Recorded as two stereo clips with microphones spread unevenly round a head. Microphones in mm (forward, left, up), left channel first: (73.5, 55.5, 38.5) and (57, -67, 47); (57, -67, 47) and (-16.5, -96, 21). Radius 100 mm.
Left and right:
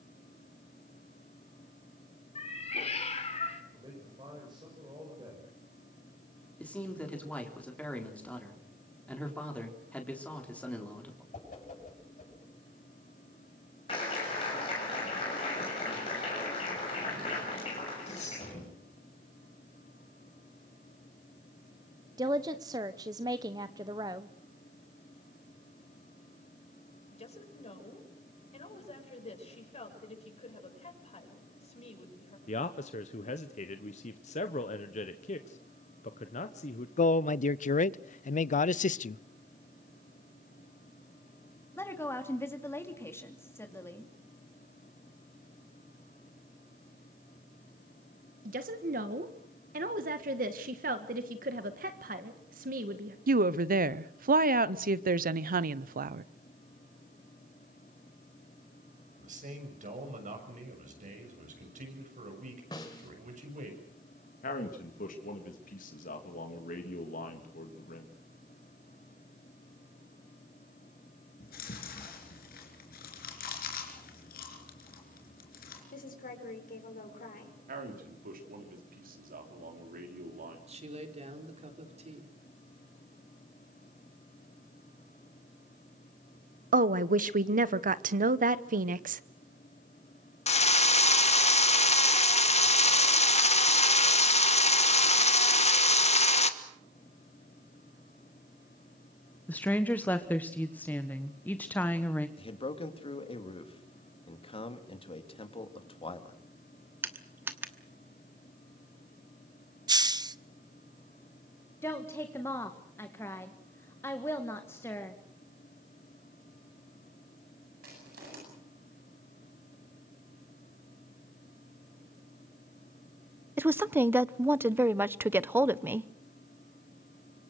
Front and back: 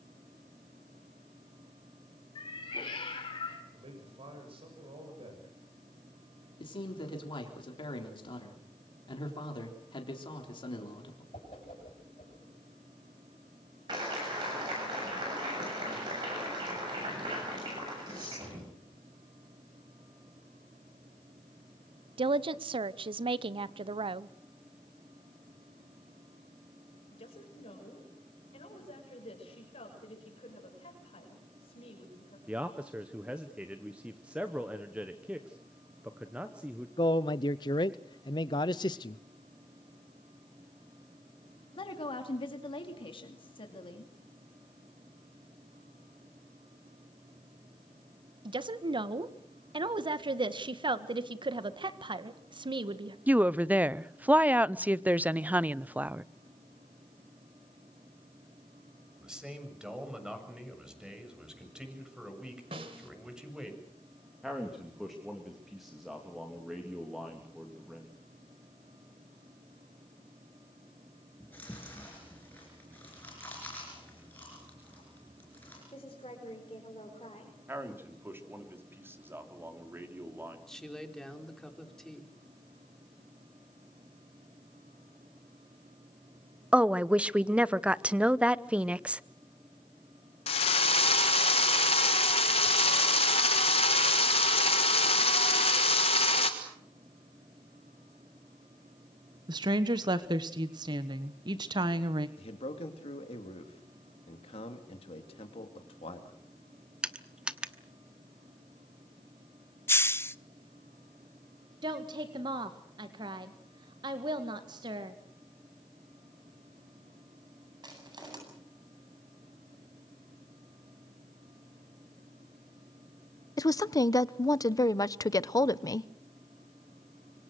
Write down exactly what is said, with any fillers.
It seemed that his wife was a ferryman's daughter, and her father had besought his son-in-law to... Diligent search is making after the roe. Doesn't know. And always after this, she felt that if he could have a pet pilot, Smee would be her. The officers who hesitated received several energetic kicks, but could not see who... Go, my dear curate, and may God assist you. Let her go out and visit the lady patients, said Lily. Doesn't know. And always after this, she felt that if you could have a pet pilot, Smee would be her. You over there, fly out and see if there's any honey in the flower. The same dull monotony of his days was continued for a week, during which he waited. Harrington pushed one of his pieces out along a radial line toward the rim. Missus Gregory gave a low cry. Harrington pushed one of his pieces out along a radial line. She laid down the cup of tea. Oh, I wish we'd never got to know that phoenix. The strangers left their steeds standing, each tying a ring. He had broken through a roof and come into a temple of twilight. Don't take them off, I cried. I will not stir. It was something that wanted very much to get hold of me.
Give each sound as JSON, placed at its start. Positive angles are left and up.
{"t": 2.4, "sound": "a cat meowing", "azimuth_deg": 45, "distance_m": 2.5}
{"t": 3.7, "sound": "a man speaking", "azimuth_deg": -165, "distance_m": 8.0}
{"t": 6.6, "sound": "a man speaking", "azimuth_deg": 0, "distance_m": 4.0}
{"t": 11.3, "sound": "a whoosh", "azimuth_deg": 60, "distance_m": 8.5}
{"t": 13.9, "sound": "a clap", "azimuth_deg": 145, "distance_m": 7.0}
{"t": 18.1, "sound": "cutlery clinking", "azimuth_deg": 140, "distance_m": 9.5}
{"t": 22.2, "sound": "a woman speaking", "azimuth_deg": -170, "distance_m": 0.7}
{"t": 27.1, "sound": "a woman speaking", "azimuth_deg": 45, "distance_m": 7.0}
{"t": 32.5, "sound": "a man speaking", "azimuth_deg": 125, "distance_m": 0.9}
{"t": 37.0, "sound": "a man speaking", "azimuth_deg": 75, "distance_m": 0.5}
{"t": 41.8, "sound": "a woman speaking", "azimuth_deg": 10, "distance_m": 2.5}
{"t": 48.5, "sound": "a woman speaking", "azimuth_deg": -135, "distance_m": 1.5}
{"t": 53.3, "sound": "a woman speaking", "azimuth_deg": -90, "distance_m": 0.7}
{"t": 59.2, "sound": "a man speaking", "azimuth_deg": -75, "distance_m": 7.0}
{"t": 62.7, "sound": "a snare drum", "azimuth_deg": 150, "distance_m": 1.6}
{"t": 64.4, "sound": "a man speaking", "azimuth_deg": 115, "distance_m": 2.5}
{"t": 71.4, "sound": "chewing", "azimuth_deg": 95, "distance_m": 3.5}
{"t": 75.9, "sound": "a woman speaking", "azimuth_deg": 75, "distance_m": 5.0}
{"t": 77.7, "sound": "a man speaking", "azimuth_deg": -95, "distance_m": 4.0}
{"t": 80.7, "sound": "a woman speaking", "azimuth_deg": -60, "distance_m": 4.0}
{"t": 86.7, "sound": "a woman speaking", "azimuth_deg": -80, "distance_m": 0.9}
{"t": 90.5, "sound": "a drill", "azimuth_deg": 45, "distance_m": 1.5}
{"t": 99.5, "sound": "a woman speaking", "azimuth_deg": 160, "distance_m": 1.1}
{"t": 102.4, "sound": "a man speaking", "azimuth_deg": 35, "distance_m": 2.5}
{"t": 107.0, "sound": "crushing", "azimuth_deg": -55, "distance_m": 1.0}
{"t": 109.9, "sound": "a hiss", "azimuth_deg": -40, "distance_m": 0.6}
{"t": 111.8, "sound": "a woman speaking", "azimuth_deg": 160, "distance_m": 1.9}
{"t": 117.8, "sound": "crushing", "azimuth_deg": -125, "distance_m": 9.0}
{"t": 123.6, "sound": "a woman speaking", "azimuth_deg": -25, "distance_m": 0.8}